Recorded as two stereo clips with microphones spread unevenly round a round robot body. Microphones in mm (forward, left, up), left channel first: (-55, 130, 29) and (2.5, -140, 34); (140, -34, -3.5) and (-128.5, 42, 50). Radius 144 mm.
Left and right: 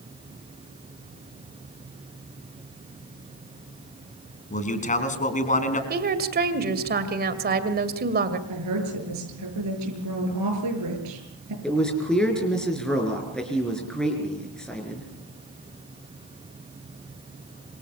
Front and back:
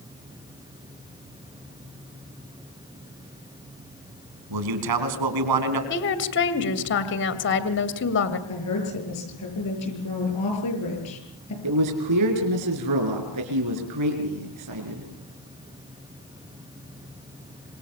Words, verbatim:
Will you tell us what we want to know? He heard strangers talking outside when those two loggers... I heard, said Missus Pepper, that you've grown awfully rich. It was clear to Missus Verloc that he was greatly excited.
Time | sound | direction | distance
4.5 | a man speaking | 165° left | 4.5 m
5.9 | a woman speaking | 30° right | 2 m
8.5 | a woman speaking | 45° right | 7 m
11.6 | a man speaking | 170° right | 5 m